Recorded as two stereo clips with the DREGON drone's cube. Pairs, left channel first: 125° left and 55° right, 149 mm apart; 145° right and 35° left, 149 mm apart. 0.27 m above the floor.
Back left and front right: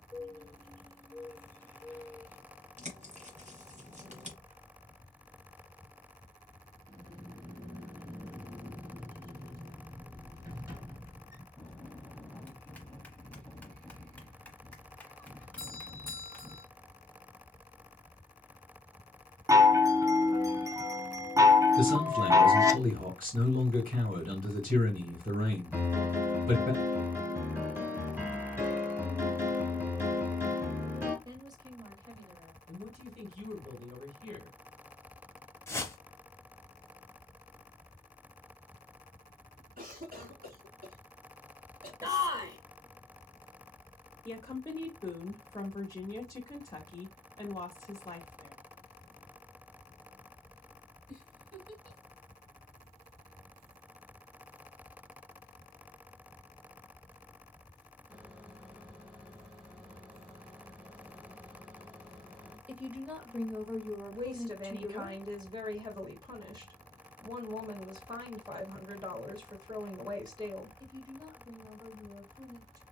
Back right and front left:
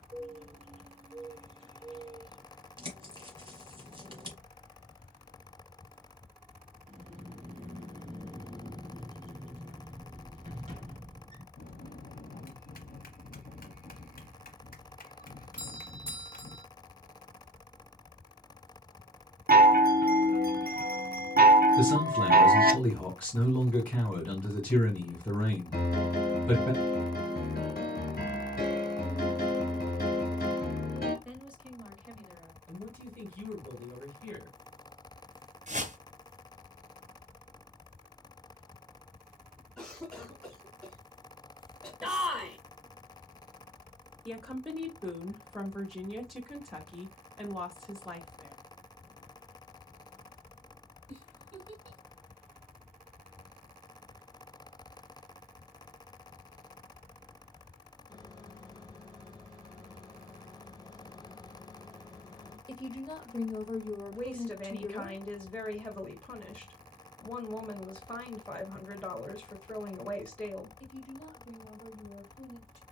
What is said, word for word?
The sunflowers and hollyhocks no longer cowered under the tyranny of the rain, but Ben was King Mark Heavy-Thorough. And what do you think you were building over here? Die! He accompanied Boone from Virginia to Kentucky and lost his life there. If you do not bring over your waste of any kind is very heavily punished. One woman was fined five hundred dollars for throwing away stale. If you do not bring over your food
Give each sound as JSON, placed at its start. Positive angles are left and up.
{"t": 0.1, "sound": "a bird", "azimuth_deg": 50, "distance_m": 0.5}
{"t": 2.8, "sound": "a bird", "azimuth_deg": -20, "distance_m": 1.1}
{"t": 6.9, "sound": "a sliding door", "azimuth_deg": 5, "distance_m": 2.0}
{"t": 11.6, "sound": "a bell", "azimuth_deg": -155, "distance_m": 0.8}
{"t": 15.6, "sound": "a doorbell", "azimuth_deg": -5, "distance_m": 2.5}
{"t": 19.5, "sound": "a chime", "azimuth_deg": 15, "distance_m": 0.6}
{"t": 21.8, "sound": "a man speaking", "azimuth_deg": -65, "distance_m": 2.5}
{"t": 25.7, "sound": "a piano", "azimuth_deg": -130, "distance_m": 1.7}
{"t": 31.2, "sound": "a woman speaking", "azimuth_deg": -40, "distance_m": 1.0}
{"t": 32.7, "sound": "a man speaking", "azimuth_deg": -75, "distance_m": 2.5}
{"t": 35.7, "sound": "a whoosh", "azimuth_deg": 55, "distance_m": 0.7}
{"t": 39.8, "sound": "a cough", "azimuth_deg": -60, "distance_m": 2.0}
{"t": 42.0, "sound": "a shout", "azimuth_deg": -45, "distance_m": 0.9}
{"t": 44.2, "sound": "a woman speaking", "azimuth_deg": 125, "distance_m": 0.9}
{"t": 51.1, "sound": "a giggle", "azimuth_deg": 30, "distance_m": 1.4}
{"t": 58.1, "sound": "a microwave", "azimuth_deg": -125, "distance_m": 1.1}
{"t": 62.7, "sound": "a woman speaking", "azimuth_deg": -125, "distance_m": 1.0}
{"t": 64.1, "sound": "a woman speaking", "azimuth_deg": -75, "distance_m": 1.5}
{"t": 70.8, "sound": "a woman speaking", "azimuth_deg": -115, "distance_m": 1.6}